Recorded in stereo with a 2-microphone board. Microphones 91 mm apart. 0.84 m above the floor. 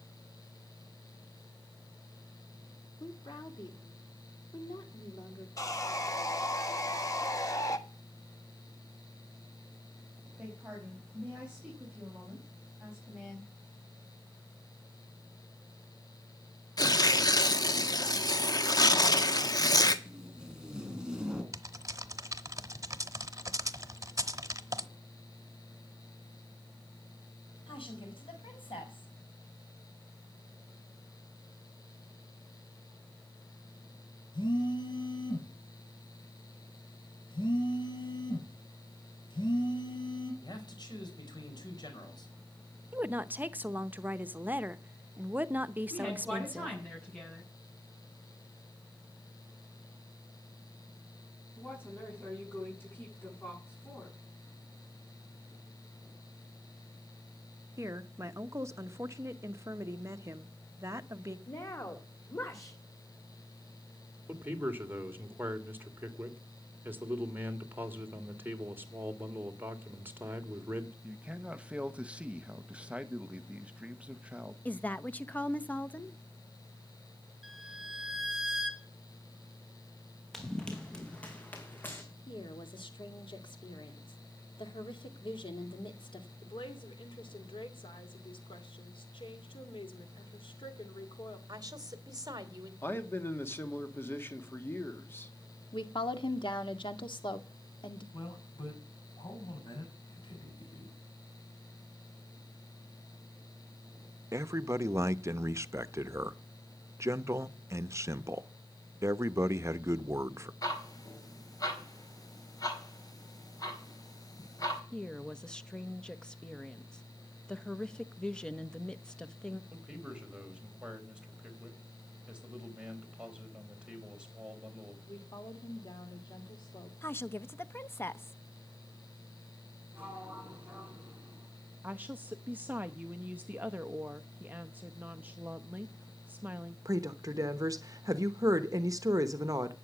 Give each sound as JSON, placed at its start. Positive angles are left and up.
{"t": 3.0, "sound": "a woman speaking", "side_deg": 60, "distance_m": 3.0}
{"t": 5.6, "sound": "sawing", "side_deg": 40, "distance_m": 1.6}
{"t": 10.4, "sound": "a woman speaking", "side_deg": -10, "distance_m": 5.0}
{"t": 16.8, "sound": "tearing paper", "side_deg": 45, "distance_m": 1.3}
{"t": 20.1, "sound": "tape being pulled", "side_deg": -10, "distance_m": 3.0}
{"t": 21.5, "sound": "typing on a keyboard", "side_deg": -40, "distance_m": 0.9}
{"t": 27.7, "sound": "a woman speaking", "side_deg": 80, "distance_m": 6.0}
{"t": 34.3, "sound": "a phone buzzing", "side_deg": 65, "distance_m": 5.0}
{"t": 40.4, "sound": "a man speaking", "side_deg": 55, "distance_m": 5.0}
{"t": 42.9, "sound": "a woman speaking", "side_deg": -20, "distance_m": 0.7}
{"t": 45.9, "sound": "a woman speaking", "side_deg": 10, "distance_m": 8.5}
{"t": 51.6, "sound": "a woman speaking", "side_deg": 20, "distance_m": 8.0}
{"t": 57.8, "sound": "a woman speaking", "side_deg": -35, "distance_m": 0.9}
{"t": 61.5, "sound": "a woman speaking", "side_deg": 40, "distance_m": 2.0}
{"t": 64.3, "sound": "a man speaking", "side_deg": -25, "distance_m": 2.5}
{"t": 71.0, "sound": "a man speaking", "side_deg": -15, "distance_m": 1.1}
{"t": 74.7, "sound": "a woman speaking", "side_deg": 20, "distance_m": 0.8}
{"t": 77.4, "sound": "a violin", "side_deg": 0, "distance_m": 2.0}
{"t": 80.3, "sound": "running footsteps", "side_deg": 5, "distance_m": 3.0}
{"t": 82.3, "sound": "a woman speaking", "side_deg": 70, "distance_m": 2.5}
{"t": 86.4, "sound": "a woman speaking", "side_deg": 75, "distance_m": 2.5}
{"t": 91.5, "sound": "a woman speaking", "side_deg": -45, "distance_m": 2.0}
{"t": 92.8, "sound": "a man speaking", "side_deg": 25, "distance_m": 1.8}
{"t": 95.7, "sound": "a woman speaking", "side_deg": 65, "distance_m": 1.6}
{"t": 98.1, "sound": "a man speaking", "side_deg": 65, "distance_m": 6.0}
{"t": 104.3, "sound": "a man speaking", "side_deg": -35, "distance_m": 0.6}
{"t": 110.6, "sound": "ticking", "side_deg": 45, "distance_m": 3.5}
{"t": 114.9, "sound": "a woman speaking", "side_deg": 10, "distance_m": 1.0}
{"t": 119.7, "sound": "a man speaking", "side_deg": -10, "distance_m": 4.0}
{"t": 125.1, "sound": "a woman speaking", "side_deg": 60, "distance_m": 2.0}
{"t": 127.0, "sound": "a woman speaking", "side_deg": 25, "distance_m": 0.6}
{"t": 129.9, "sound": "a sliding door", "side_deg": -20, "distance_m": 7.0}
{"t": 131.8, "sound": "a woman speaking", "side_deg": -20, "distance_m": 0.6}
{"t": 136.8, "sound": "a woman speaking", "side_deg": -40, "distance_m": 0.9}